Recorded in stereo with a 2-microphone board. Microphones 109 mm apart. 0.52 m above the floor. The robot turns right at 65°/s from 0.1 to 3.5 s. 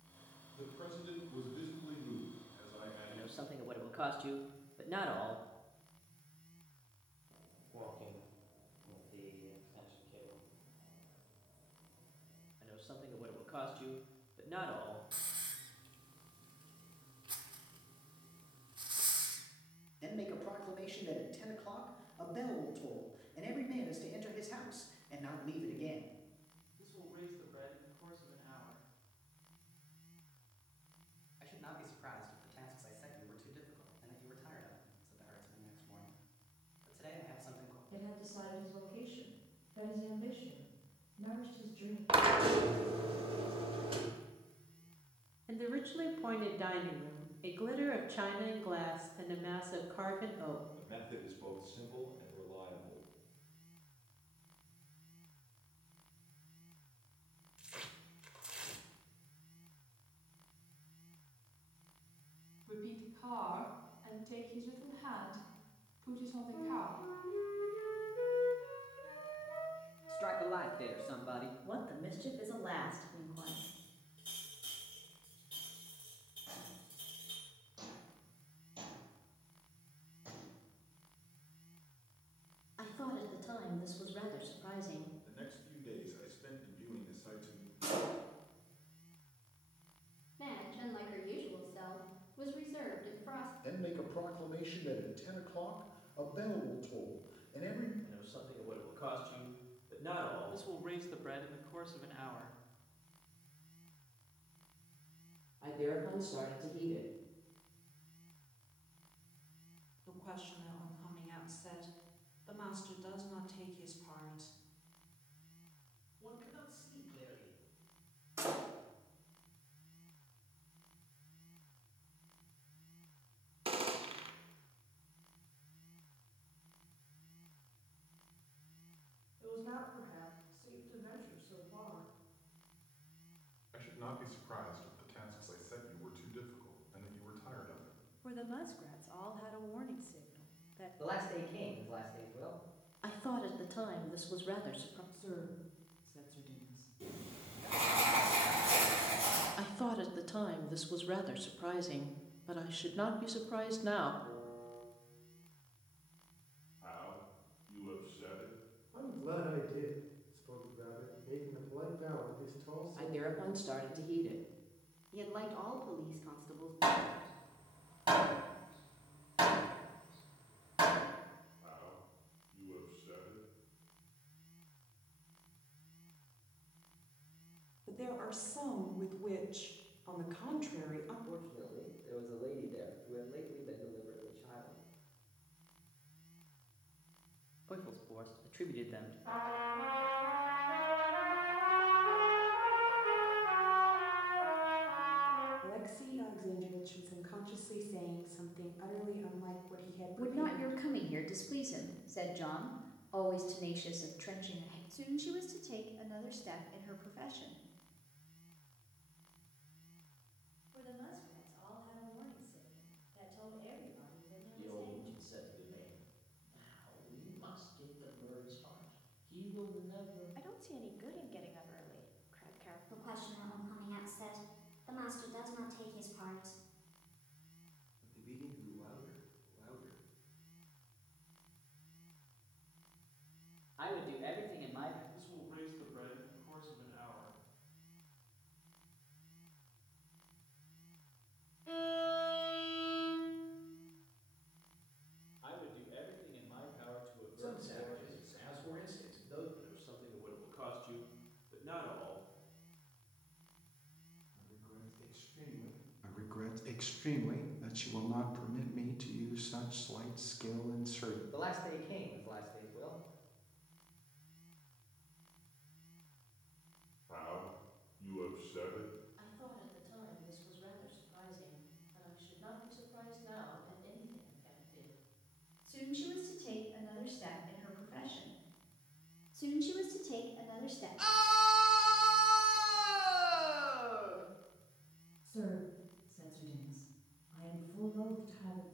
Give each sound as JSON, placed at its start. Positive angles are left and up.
{"t": 0.5, "sound": "a man speaking", "azimuth_deg": 60, "distance_m": 2.5}
{"t": 3.1, "sound": "a man speaking", "side_deg": -5, "distance_m": 0.7}
{"t": 7.3, "sound": "footsteps", "side_deg": -65, "distance_m": 1.3}
{"t": 12.6, "sound": "a man speaking", "side_deg": -10, "distance_m": 0.7}
{"t": 15.1, "sound": "a hiss", "side_deg": -45, "distance_m": 0.7}
{"t": 20.0, "sound": "a man speaking", "side_deg": 0, "distance_m": 1.4}
{"t": 26.8, "sound": "a man speaking", "side_deg": -60, "distance_m": 3.5}
{"t": 31.4, "sound": "a man speaking", "side_deg": 0, "distance_m": 2.5}
{"t": 37.9, "sound": "a woman speaking", "side_deg": -65, "distance_m": 3.5}
{"t": 42.1, "sound": "a drill", "side_deg": -55, "distance_m": 0.9}
{"t": 45.5, "sound": "a woman speaking", "side_deg": -20, "distance_m": 0.7}
{"t": 50.8, "sound": "a man speaking", "side_deg": -45, "distance_m": 3.0}
{"t": 57.6, "sound": "tearing paper", "side_deg": -10, "distance_m": 0.5}
{"t": 62.7, "sound": "a woman speaking", "side_deg": -35, "distance_m": 3.0}
{"t": 66.5, "sound": "a flute", "side_deg": 75, "distance_m": 1.3}
{"t": 70.1, "sound": "a man speaking", "side_deg": 10, "distance_m": 0.7}
{"t": 71.6, "sound": "a woman speaking", "side_deg": -20, "distance_m": 2.0}
{"t": 73.4, "sound": "a clink", "side_deg": -50, "distance_m": 3.5}
{"t": 76.5, "sound": "footsteps", "side_deg": -25, "distance_m": 2.0}
{"t": 82.8, "sound": "a woman speaking", "side_deg": 25, "distance_m": 1.1}
{"t": 85.2, "sound": "a man speaking", "side_deg": 10, "distance_m": 1.5}
{"t": 87.8, "sound": "a door slam", "side_deg": -75, "distance_m": 3.5}
{"t": 90.4, "sound": "a woman speaking", "side_deg": 40, "distance_m": 1.5}
{"t": 93.6, "sound": "a man speaking", "side_deg": 60, "distance_m": 1.5}
{"t": 98.0, "sound": "a man speaking", "side_deg": -35, "distance_m": 2.5}
{"t": 100.5, "sound": "a man speaking", "side_deg": -10, "distance_m": 0.9}
{"t": 105.6, "sound": "a woman speaking", "side_deg": -35, "distance_m": 1.8}
{"t": 110.1, "sound": "a woman speaking", "side_deg": 5, "distance_m": 1.7}
{"t": 116.2, "sound": "a man speaking", "side_deg": 5, "distance_m": 3.5}
{"t": 118.4, "sound": "a door slam", "side_deg": -25, "distance_m": 0.9}
{"t": 123.7, "sound": "a gunshot", "side_deg": -60, "distance_m": 0.5}
{"t": 129.4, "sound": "a woman speaking", "side_deg": -70, "distance_m": 3.5}
{"t": 133.7, "sound": "a man speaking", "side_deg": 15, "distance_m": 1.7}
{"t": 138.2, "sound": "a woman speaking", "side_deg": 15, "distance_m": 0.7}
{"t": 141.0, "sound": "a man speaking", "side_deg": 5, "distance_m": 1.4}
{"t": 143.0, "sound": "a woman speaking", "side_deg": 20, "distance_m": 0.7}
{"t": 145.1, "sound": "a woman speaking", "side_deg": 15, "distance_m": 1.2}
{"t": 147.0, "sound": "writing", "side_deg": -80, "distance_m": 2.5}
{"t": 149.6, "sound": "a woman speaking", "side_deg": 0, "distance_m": 0.6}
{"t": 154.2, "sound": "a piano", "side_deg": -80, "distance_m": 2.0}
{"t": 156.8, "sound": "a man speaking", "side_deg": 15, "distance_m": 3.5}
{"t": 158.9, "sound": "a man speaking", "side_deg": -55, "distance_m": 1.9}
{"t": 163.0, "sound": "a woman speaking", "side_deg": -15, "distance_m": 1.0}
{"t": 165.1, "sound": "a man speaking", "side_deg": -15, "distance_m": 1.0}
{"t": 166.8, "sound": "hammering", "side_deg": -55, "distance_m": 2.5}
{"t": 171.6, "sound": "a man speaking", "side_deg": -60, "distance_m": 2.5}
{"t": 177.9, "sound": "a woman speaking", "side_deg": -10, "distance_m": 1.2}
{"t": 181.3, "sound": "a man speaking", "side_deg": 0, "distance_m": 1.3}
{"t": 187.7, "sound": "a man speaking", "side_deg": 15, "distance_m": 0.6}
{"t": 189.2, "sound": "a trumpet", "side_deg": -45, "distance_m": 4.0}
{"t": 195.6, "sound": "a woman speaking", "side_deg": 35, "distance_m": 1.3}
{"t": 200.2, "sound": "a woman speaking", "side_deg": 25, "distance_m": 0.9}
{"t": 204.9, "sound": "a woman speaking", "side_deg": -30, "distance_m": 0.8}
{"t": 210.7, "sound": "a woman speaking", "side_deg": -60, "distance_m": 3.0}
{"t": 214.5, "sound": "a man speaking", "side_deg": -55, "distance_m": 4.0}
{"t": 220.3, "sound": "a woman speaking", "side_deg": 5, "distance_m": 0.9}
{"t": 222.9, "sound": "a woman speaking", "side_deg": -30, "distance_m": 2.0}
{"t": 228.0, "sound": "a man speaking", "side_deg": -15, "distance_m": 2.0}
{"t": 233.8, "sound": "a man speaking", "side_deg": -25, "distance_m": 1.3}
{"t": 235.1, "sound": "a man speaking", "side_deg": -50, "distance_m": 3.0}
{"t": 241.7, "sound": "a violin", "side_deg": 20, "distance_m": 0.9}
{"t": 245.4, "sound": "a man speaking", "side_deg": 60, "distance_m": 1.4}
{"t": 247.4, "sound": "a man speaking", "side_deg": -40, "distance_m": 2.0}
{"t": 249.6, "sound": "a man speaking", "side_deg": -30, "distance_m": 1.4}
{"t": 254.3, "sound": "a man speaking", "side_deg": -65, "distance_m": 3.0}
{"t": 256.0, "sound": "a man speaking", "side_deg": 10, "distance_m": 0.9}
{"t": 261.3, "sound": "a man speaking", "side_deg": 40, "distance_m": 1.5}
{"t": 267.1, "sound": "a man speaking", "side_deg": 30, "distance_m": 1.5}
{"t": 269.2, "sound": "a woman speaking", "side_deg": -45, "distance_m": 3.5}
{"t": 275.6, "sound": "a woman speaking", "side_deg": 15, "distance_m": 2.5}
{"t": 279.3, "sound": "a woman speaking", "side_deg": 35, "distance_m": 0.9}
{"t": 281.0, "sound": "a scream", "side_deg": -5, "distance_m": 0.8}
{"t": 285.2, "sound": "a woman speaking", "side_deg": 25, "distance_m": 3.5}